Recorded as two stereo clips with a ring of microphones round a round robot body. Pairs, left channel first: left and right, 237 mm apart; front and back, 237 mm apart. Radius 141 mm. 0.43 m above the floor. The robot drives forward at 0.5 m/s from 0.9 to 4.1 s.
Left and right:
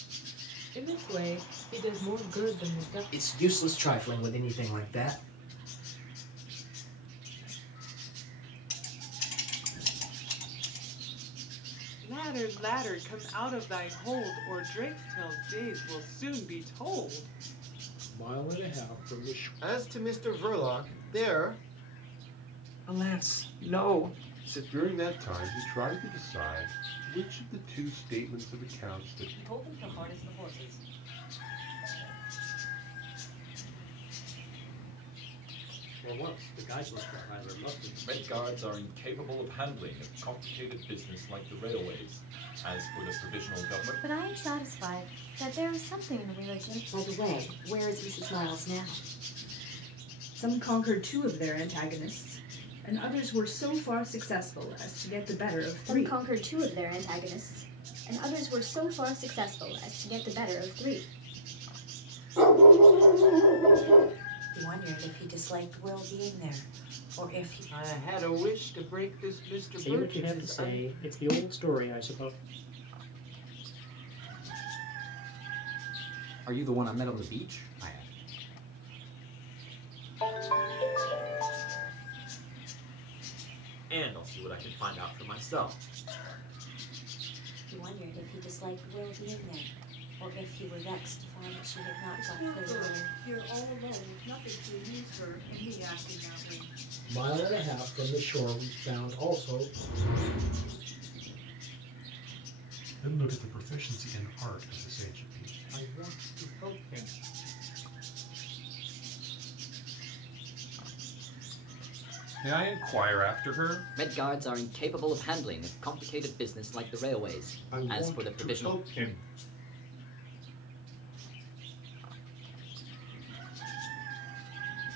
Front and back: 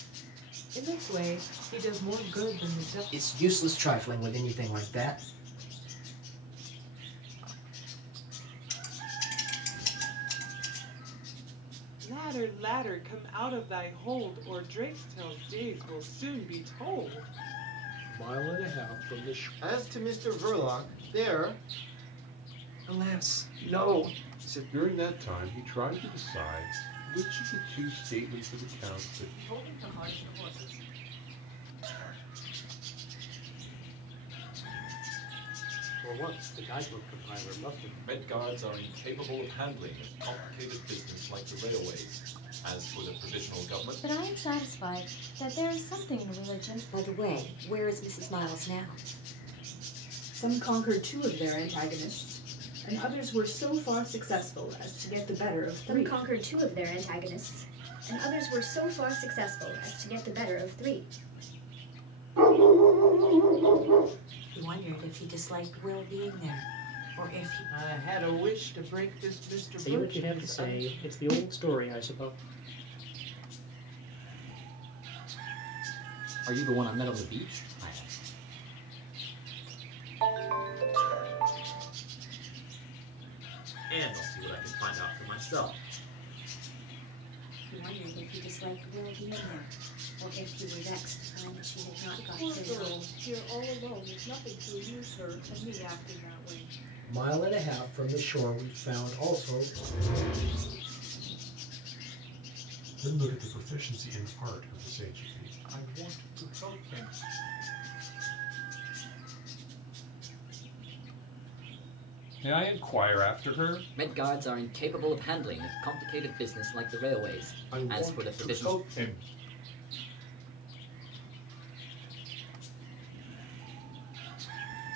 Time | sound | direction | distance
0.8 | a woman speaking | 135° right | 0.9 m
3.1 | a man speaking | 125° left | 1.2 m
8.7 | scissors | 55° left | 0.8 m
12.0 | a woman speaking | 170° left | 0.9 m
18.1 | a man speaking | 90° left | 0.9 m
19.6 | a man speaking | straight behind | 1.5 m
22.9 | a man speaking | 170° left | 1.0 m
24.7 | a man speaking | 155° right | 0.9 m
29.4 | a man speaking | straight behind | 2 m
36.0 | a man speaking | 75° left | 1.0 m
38.0 | a man speaking | 170° right | 2 m
44.0 | a woman speaking | 25° right | 0.9 m
46.9 | a woman speaking | 45° left | 1.0 m
50.4 | a woman speaking | 70° left | 1.2 m
55.9 | a woman speaking | 160° right | 1.2 m
62.4 | a dog barking | 175° right | 1.1 m
64.5 | a woman speaking | 170° left | 2.5 m
67.7 | a woman speaking | 170° left | 1.9 m
69.8 | a man speaking | 50° left | 0.8 m
71.3 | a snare drum | 145° left | 0.7 m
76.5 | a man speaking | 145° right | 0.8 m
80.2 | a ringtone | 160° left | 0.6 m
83.9 | a man speaking | 10° left | 1.5 m
87.7 | a woman speaking | 20° left | 1.2 m
92.2 | a woman speaking | 75° left | 2.0 m
97.1 | a man speaking | 155° right | 2.5 m
99.8 | a whoosh | 65° left | 1.2 m
103.0 | a man speaking | 175° left | 3 m
105.7 | a man speaking | 175° right | 1.4 m
112.4 | a man speaking | 25° right | 0.7 m
114.0 | a man speaking | 175° left | 0.9 m
117.7 | a man speaking | 60° left | 1.7 m